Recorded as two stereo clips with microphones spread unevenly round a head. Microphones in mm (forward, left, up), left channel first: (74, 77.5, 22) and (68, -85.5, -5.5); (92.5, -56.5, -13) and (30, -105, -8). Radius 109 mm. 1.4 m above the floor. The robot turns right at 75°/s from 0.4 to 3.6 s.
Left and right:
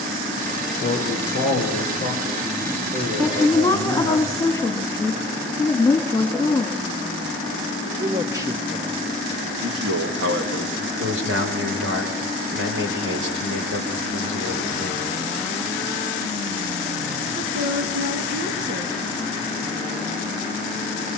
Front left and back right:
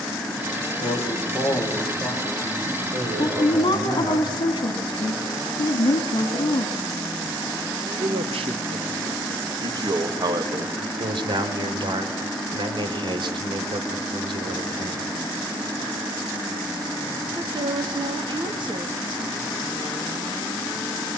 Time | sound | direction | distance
0.8 | a man speaking | 45° left | 7 m
3.2 | a woman speaking | 15° right | 2.5 m
8.0 | a man speaking | 170° right | 1.2 m
9.6 | a man speaking | 110° right | 2.5 m
11.0 | a man speaking | 130° right | 4 m
17.4 | a woman speaking | 125° right | 2.5 m